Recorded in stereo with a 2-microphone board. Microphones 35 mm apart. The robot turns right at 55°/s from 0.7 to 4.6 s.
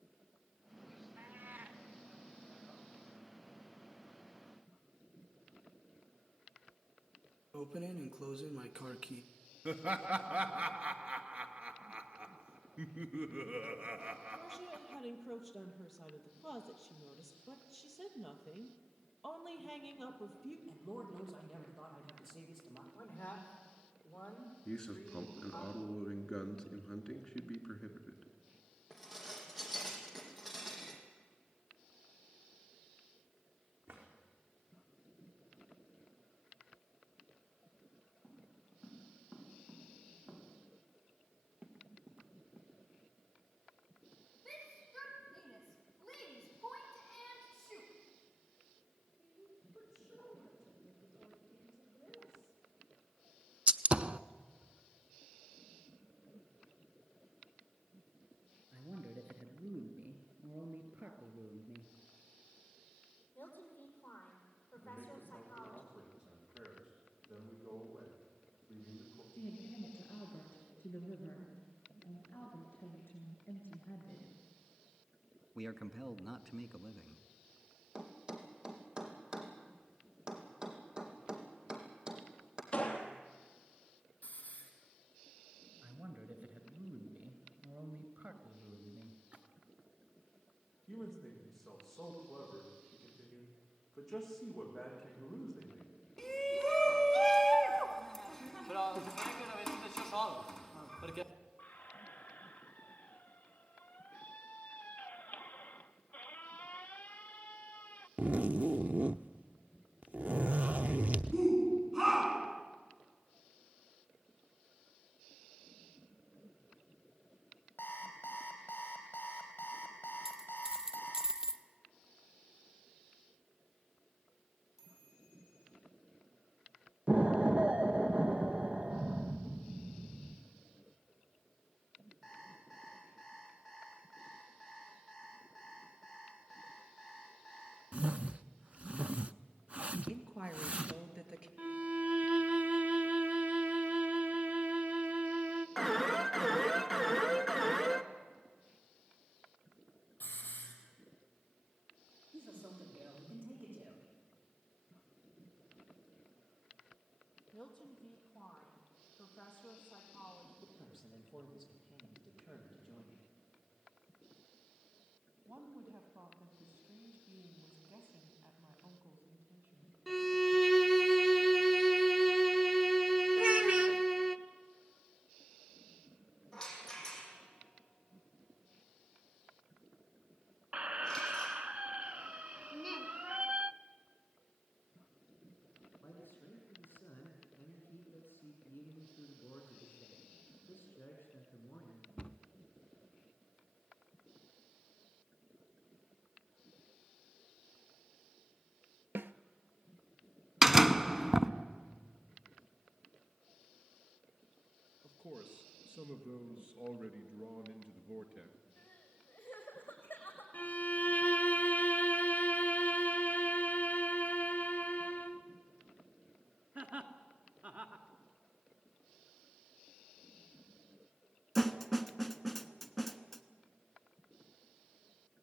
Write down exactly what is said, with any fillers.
Opening and closing my car key. Marcia had encroached on her side of the closet, she noticed, but she said nothing, only hanging up a few... And Lord knows I never thought I'd have to say this to my... One half, one... Use of pump and auto-loading guns in hunting should be prohibited. Professor of psychology. Then we go away. We need to cook. He had handed to Albert to deliver, and Albert turned to him empty-handed. We are compelled not to make a living. I wondered if it had ruined me, or only partly ruined me. Humans think themselves so clever, he continued. But just see what bad kangaroos they make. Però suposo que una vez d'això sol, perquè... Inquiries showed that the he's a something girl. We can take it to. Milton V. Klein, professor of psychology. Person and four of his companions determined to join him. One would have thought that this strange being was guessing at my uncle's intention. By the strength of the sun, and the heat that seep evenly through the boards of the shed, this judged that the morning. Of course, some of those already drawn into the vortex.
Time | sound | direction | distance
1.2 | a cat meowing | 70° right | 2.5 m
7.5 | keys jangling | 20° right (ahead or behind) | 1.0 m
9.7 | laughter | 40° right (ahead or behind) | 1.7 m
14.3 | a woman speaking | centre (ahead or behind) | 3.5 m
20.7 | a man speaking | 10° right (ahead or behind) | 6 m
22.9 | a man speaking | 50° left (ahead or behind) | 6 m
24.6 | a man speaking | 15° left (ahead or behind) | 2.0 m
28.9 | dishes clattering | centre (ahead or behind) | 4 m
33.9 | a drawer | 80° right | 5 m
38.2 | footsteps | 30° right (ahead or behind) | 9 m
44.5 | a shout | 10° left (ahead or behind) | 7.5 m
49.2 | a woman speaking | 5° right (ahead or behind) | 10 m
53.7 | a gunshot | 35° right (ahead or behind) | 0.5 m
58.7 | a man speaking | 55° right (ahead or behind) | 3.5 m
63.4 | a woman speaking | 55° left (ahead or behind) | 6 m
64.8 | a man speaking | 30° right (ahead or behind) | 8.5 m
69.3 | a woman speaking | 70° left (ahead or behind) | 9.5 m
75.5 | a man speaking | 5° right (ahead or behind) | 1.2 m
78.0 | a thud | 20° right (ahead or behind) | 3 m
82.7 | a gunshot | 35° left (ahead or behind) | 3 m
84.2 | a hiss | 45° left (ahead or behind) | 3 m
85.8 | a man speaking | 50° right (ahead or behind) | 2.5 m
89.3 | a splash | 45° right (ahead or behind) | 2 m
90.9 | a man speaking | 5° left (ahead or behind) | 8.5 m
96.2 | a shout | 10° left (ahead or behind) | 1.1 m
101.6 | a squeak | 55° left (ahead or behind) | 0.8 m
108.2 | a zipper | 50° right (ahead or behind) | 0.7 m
111.3 | a shout | 10° right (ahead or behind) | 1.6 m
117.8 | an alarm clock | 65° left (ahead or behind) | 3.5 m
120.2 | a dropped coin | 15° right (ahead or behind) | 1.1 m
124.8 | a chime | 10° right (ahead or behind) | 3 m
127.1 | an explosion | 35° right (ahead or behind) | 1.4 m
132.2 | an alarm clock | 5° left (ahead or behind) | 9.5 m
137.9 | a whoosh | 40° right (ahead or behind) | 0.6 m
140.1 | a woman speaking | 30° right (ahead or behind) | 3 m
141.6 | a violin | 40° right (ahead or behind) | 0.6 m
145.8 | an alarm | 5° left (ahead or behind) | 1.1 m
150.2 | a hiss | 60° left (ahead or behind) | 4.5 m
152.3 | a man speaking | 70° right (ahead or behind) | 9.5 m
157.5 | a woman speaking | 15° left (ahead or behind) | 4.5 m
160.6 | a man speaking | 5° right (ahead or behind) | 6 m
165.5 | a woman speaking | 70° right (ahead or behind) | 4.5 m
170.1 | a violin | 5° left (ahead or behind) | 0.9 m
173.4 | a child speaking | 45° right (ahead or behind) | 1.1 m
176.5 | a rattle | 15° left (ahead or behind) | 7 m
180.7 | a squeak | 40° right (ahead or behind) | 0.5 m
182.7 | a woman speaking | centre (ahead or behind) | 3 m
186.0 | a man speaking | 70° left (ahead or behind) | 6 m
192.2 | a cupboard door | 30° left (ahead or behind) | 0.5 m
199.2 | a snare drum | 65° right (ahead or behind) | 0.7 m
200.6 | a door slam | 10° right (ahead or behind) | 0.7 m
205.0 | a man speaking | 30° right (ahead or behind) | 2.0 m
208.8 | crying | 65° left (ahead or behind) | 4.5 m
210.5 | a violin | 50° left (ahead or behind) | 1.5 m
216.8 | laughter | 45° right (ahead or behind) | 1.9 m
221.6 | a snare drum | 5° left (ahead or behind) | 1.2 m